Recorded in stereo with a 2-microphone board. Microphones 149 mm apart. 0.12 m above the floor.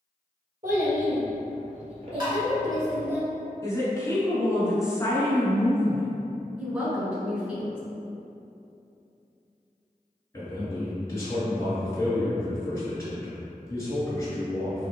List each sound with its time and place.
0.6 s a child speaking: 70° right (ahead or behind), 1.7 m; by 3.2 s 15° right (ahead or behind), 1.4 m
2.2 s tapping: 30° right (ahead or behind), 1.5 m
3.6 s a woman speaking: 20° left (ahead or behind), 1.1 m
6.6 s a woman speaking: 10° right (ahead or behind), 1.2 m
10.3 s a man speaking: 20° left (ahead or behind), 1.9 m